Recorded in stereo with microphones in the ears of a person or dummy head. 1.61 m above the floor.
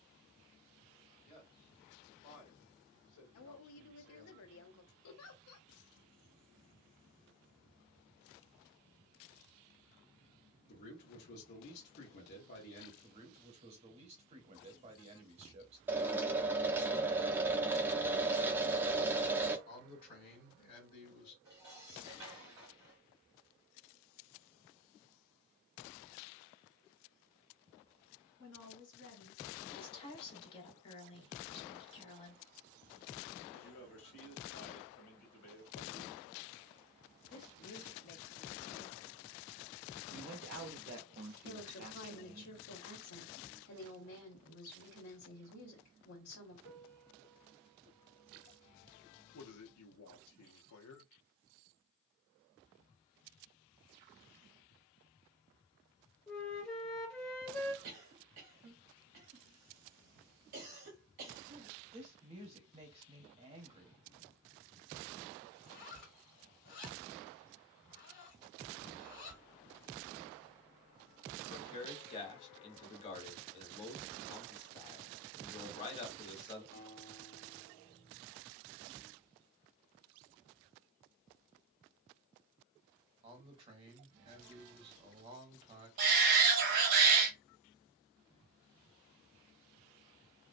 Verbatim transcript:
Yes. Five. And what will you do with your liberty, Uncle? The route which was the least frequented by the enemy, the route which was the least frequented by the enemy's ships. On the train, and he was. When all was ready. It's tiresome to get up early, said Carolyn. You have Rashid coming to the bay. This music makes me sick. We went out of that cornfield. Phillips replied with a cheerful accent, and the old man was recommencing his music when someone. What is it you want, Stephen Sawyer? This music makes me angry. Her carriage dashed into the garden in a most county style and drove right up to the sun. On the train, and it was a long time.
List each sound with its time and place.
1.2 s a man speaking: 45° left (ahead or behind), 1.6 m; by 4.3 s 60° left (ahead or behind), 1.3 m
3.3 s a woman speaking: 70° left (ahead or behind), 0.5 m
5.0 s a giggle: 75° left (ahead or behind), 0.7 m
10.7 s a man speaking: 60° left (ahead or behind), 0.9 m
13.0 s a man speaking: 30° right (ahead or behind), 0.8 m
15.9 s a drill: 10° right (ahead or behind), 0.5 m
19.7 s a man speaking: 50° left (ahead or behind), 1.6 m
21.4 s dishes clattering: 15° right (ahead or behind), 0.8 m
28.4 s a woman speaking: 70° left (ahead or behind), 1.5 m
29.7 s a woman speaking: 30° left (ahead or behind), 1.2 m
33.5 s a man speaking: 65° left (ahead or behind), 1.2 m
37.3 s a woman speaking: 45° left (ahead or behind), 0.7 m
40.1 s a man speaking: 50° right (ahead or behind), 0.5 m
41.4 s a woman speaking: 65° left (ahead or behind), 1.3 m
46.6 s a piano: 85° left, 1.0 m
49.3 s a man speaking: 85° left, 0.7 m
56.3 s a flute: 10° left (ahead or behind), 0.8 m
57.8 s a cough: 45° right (ahead or behind), 0.8 m
61.9 s a woman speaking: 30° right (ahead or behind), 0.9 m
65.6 s a zipper: 45° left (ahead or behind), 1.8 m
71.5 s a man speaking: 35° left (ahead or behind), 1.1 m
76.7 s a guitar: 45° left (ahead or behind), 1.2 m
83.2 s a man speaking: 35° right (ahead or behind), 1.1 m
86.0 s a shout: 50° right (ahead or behind), 0.8 m